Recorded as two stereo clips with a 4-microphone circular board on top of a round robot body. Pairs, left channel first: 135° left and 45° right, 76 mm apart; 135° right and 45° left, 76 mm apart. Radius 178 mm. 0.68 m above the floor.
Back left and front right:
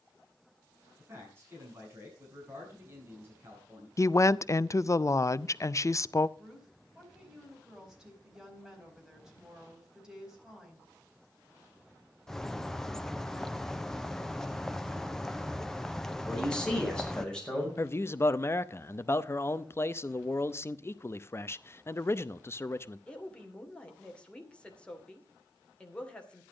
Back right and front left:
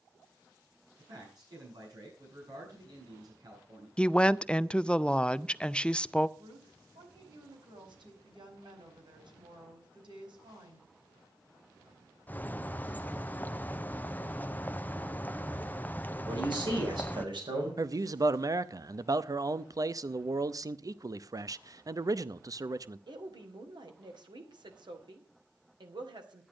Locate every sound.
1.0 s a man speaking: 15° left, 8.5 m
4.0 s a woman speaking: 155° left, 0.7 m
6.4 s a woman speaking: 40° left, 4.5 m
12.3 s a bird: 150° right, 1.2 m
16.2 s a man speaking: 55° left, 5 m
17.8 s a man speaking: 80° left, 0.8 m
23.1 s a woman speaking: 60° left, 3 m